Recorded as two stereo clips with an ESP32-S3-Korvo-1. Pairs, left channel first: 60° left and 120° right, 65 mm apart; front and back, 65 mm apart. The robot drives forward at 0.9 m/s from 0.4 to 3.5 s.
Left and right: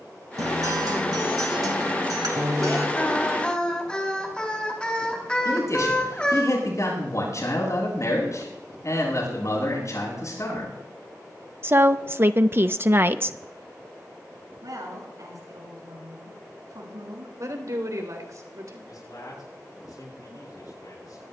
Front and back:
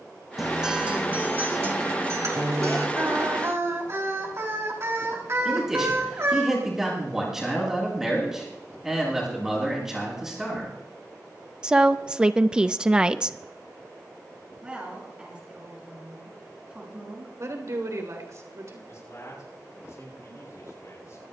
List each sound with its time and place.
0.4 s a guitar: 95° right, 1.7 m; by 2.9 s 145° right, 3 m
3.0 s singing: 130° left, 3 m; by 6.5 s 135° left, 3.5 m
5.5 s a man speaking: 95° left, 9 m
11.6 s a woman speaking: 110° right, 0.6 m
14.6 s a woman speaking: 105° right, 7.5 m
17.4 s a woman speaking: 145° right, 3.5 m
18.9 s a man speaking: 40° left, 9.5 m